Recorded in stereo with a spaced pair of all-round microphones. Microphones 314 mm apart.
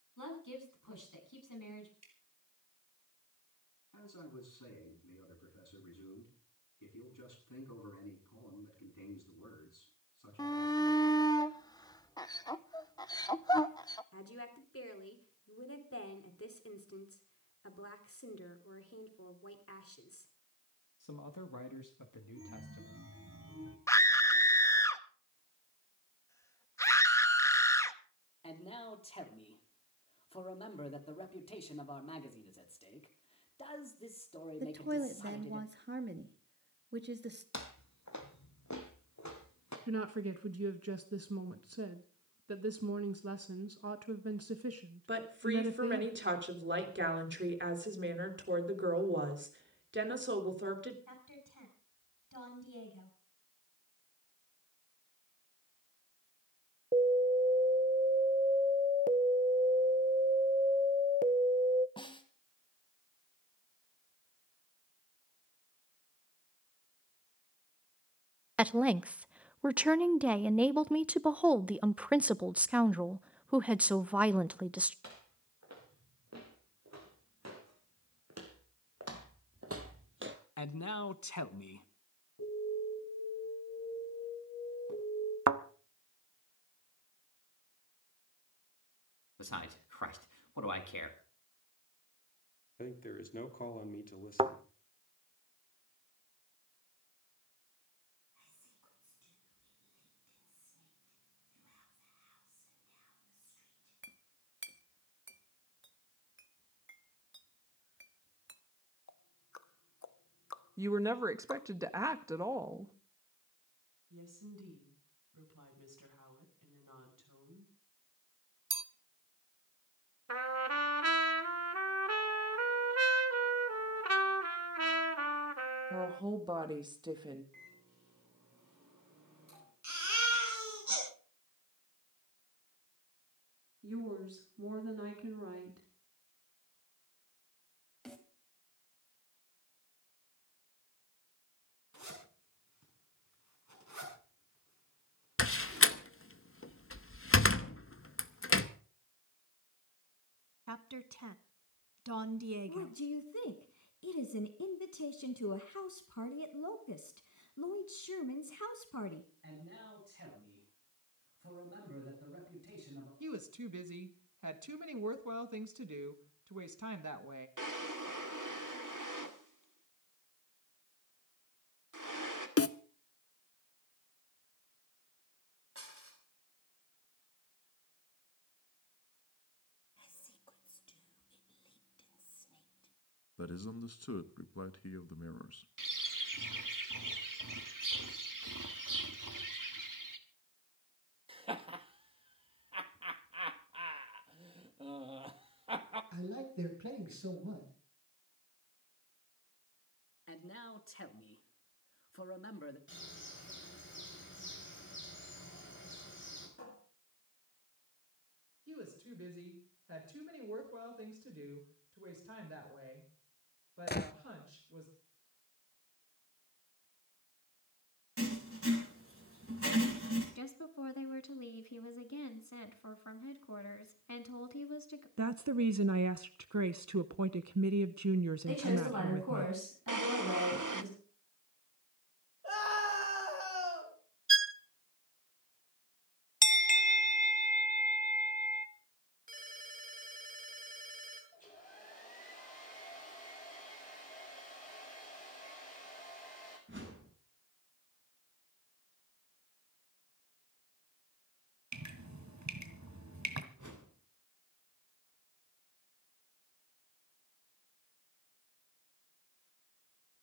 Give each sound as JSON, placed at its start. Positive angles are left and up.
{"t": 0.2, "sound": "a woman speaking", "side_deg": 75, "distance_m": 9.0}
{"t": 2.0, "sound": "dripping", "side_deg": -50, "distance_m": 3.5}
{"t": 3.9, "sound": "a man speaking", "side_deg": 75, "distance_m": 10.0}
{"t": 10.4, "sound": "a shout", "side_deg": 10, "distance_m": 0.9}
{"t": 14.1, "sound": "a woman speaking", "side_deg": 45, "distance_m": 3.0}
{"t": 21.0, "sound": "a man speaking", "side_deg": 75, "distance_m": 1.5}
{"t": 22.3, "sound": "a chime", "side_deg": -45, "distance_m": 2.5}
{"t": 23.9, "sound": "a scream", "side_deg": 10, "distance_m": 1.2}
{"t": 28.4, "sound": "a man speaking", "side_deg": 20, "distance_m": 3.0}
{"t": 34.6, "sound": "a woman speaking", "side_deg": -35, "distance_m": 1.7}
{"t": 37.5, "sound": "footsteps", "side_deg": 60, "distance_m": 2.0}
{"t": 39.9, "sound": "a woman speaking", "side_deg": -50, "distance_m": 1.2}
{"t": 45.1, "sound": "a woman speaking", "side_deg": -35, "distance_m": 3.0}
{"t": 51.1, "sound": "a woman speaking", "side_deg": 75, "distance_m": 5.5}
{"t": 56.9, "sound": "an alarm", "side_deg": -25, "distance_m": 1.2}
{"t": 62.0, "sound": "a snare drum", "side_deg": 15, "distance_m": 1.7}
{"t": 68.6, "sound": "a woman speaking", "side_deg": -5, "distance_m": 0.5}
{"t": 75.0, "sound": "footsteps", "side_deg": -55, "distance_m": 6.0}
{"t": 80.6, "sound": "a man speaking", "side_deg": 65, "distance_m": 1.0}
{"t": 82.4, "sound": "an alarm", "side_deg": 75, "distance_m": 7.5}
{"t": 85.5, "sound": "a thud", "side_deg": -60, "distance_m": 0.8}
{"t": 89.4, "sound": "a man speaking", "side_deg": 75, "distance_m": 2.5}
{"t": 92.8, "sound": "a man speaking", "side_deg": 25, "distance_m": 2.5}
{"t": 94.4, "sound": "a thud", "side_deg": -20, "distance_m": 0.7}
{"t": 98.3, "sound": "whispering", "side_deg": -75, "distance_m": 9.0}
{"t": 104.0, "sound": "a clink", "side_deg": -40, "distance_m": 1.0}
{"t": 109.1, "sound": "ticking", "side_deg": 60, "distance_m": 0.6}
{"t": 110.8, "sound": "a woman speaking", "side_deg": -10, "distance_m": 1.2}
{"t": 114.1, "sound": "a woman speaking", "side_deg": -85, "distance_m": 5.5}
{"t": 118.7, "sound": "a bell", "side_deg": -75, "distance_m": 0.9}
{"t": 120.3, "sound": "a trumpet", "side_deg": -55, "distance_m": 1.1}
{"t": 125.9, "sound": "a woman speaking", "side_deg": -15, "distance_m": 1.9}
{"t": 127.5, "sound": "a microwave", "side_deg": -90, "distance_m": 10.0}
{"t": 129.8, "sound": "a baby crying", "side_deg": -65, "distance_m": 7.0}
{"t": 133.8, "sound": "a woman speaking", "side_deg": -50, "distance_m": 3.0}
{"t": 138.1, "sound": "a snare drum", "side_deg": 0, "distance_m": 2.5}
{"t": 141.9, "sound": "a zipper", "side_deg": -65, "distance_m": 7.0}
{"t": 145.4, "sound": "a door slam", "side_deg": 45, "distance_m": 0.7}
{"t": 150.7, "sound": "a woman speaking", "side_deg": -60, "distance_m": 1.1}
{"t": 152.7, "sound": "a woman speaking", "side_deg": 65, "distance_m": 1.4}
{"t": 159.4, "sound": "a man speaking", "side_deg": -40, "distance_m": 9.0}
{"t": 163.2, "sound": "a woman speaking", "side_deg": -65, "distance_m": 1.7}
{"t": 167.6, "sound": "a drawer", "side_deg": -75, "distance_m": 2.0}
{"t": 172.6, "sound": "a snare drum", "side_deg": 50, "distance_m": 0.6}
{"t": 175.8, "sound": "dishes clattering", "side_deg": -45, "distance_m": 4.0}
{"t": 180.0, "sound": "whispering", "side_deg": 15, "distance_m": 1.5}
{"t": 183.4, "sound": "a man speaking", "side_deg": 50, "distance_m": 1.1}
{"t": 185.8, "sound": "a bird", "side_deg": -80, "distance_m": 1.5}
{"t": 191.3, "sound": "laughter", "side_deg": -15, "distance_m": 1.4}
{"t": 196.1, "sound": "a man speaking", "side_deg": -60, "distance_m": 6.0}
{"t": 200.3, "sound": "a man speaking", "side_deg": 40, "distance_m": 2.0}
{"t": 202.9, "sound": "a bird", "side_deg": 40, "distance_m": 5.0}
{"t": 206.6, "sound": "a cupboard door", "side_deg": 40, "distance_m": 9.0}
{"t": 208.7, "sound": "a woman speaking", "side_deg": -45, "distance_m": 4.5}
{"t": 213.9, "sound": "a gunshot", "side_deg": 30, "distance_m": 0.7}
{"t": 218.2, "sound": "writing", "side_deg": -45, "distance_m": 6.5}
{"t": 220.3, "sound": "a woman speaking", "side_deg": 60, "distance_m": 2.5}
{"t": 225.2, "sound": "a woman speaking", "side_deg": -60, "distance_m": 0.7}
{"t": 228.5, "sound": "a woman speaking", "side_deg": -85, "distance_m": 8.0}
{"t": 229.9, "sound": "a drawer", "side_deg": -75, "distance_m": 1.0}
{"t": 232.4, "sound": "a scream", "side_deg": -45, "distance_m": 6.5}
{"t": 234.3, "sound": "a violin", "side_deg": -40, "distance_m": 0.8}
{"t": 236.4, "sound": "a bell", "side_deg": 25, "distance_m": 1.0}
{"t": 239.3, "sound": "a ringtone", "side_deg": -25, "distance_m": 5.5}
{"t": 241.3, "sound": "a hair dryer", "side_deg": 25, "distance_m": 6.5}
{"t": 246.7, "sound": "a whoosh", "side_deg": -40, "distance_m": 6.5}
{"t": 251.7, "sound": "dripping", "side_deg": -60, "distance_m": 1.8}
{"t": 253.5, "sound": "a whoosh", "side_deg": -70, "distance_m": 3.0}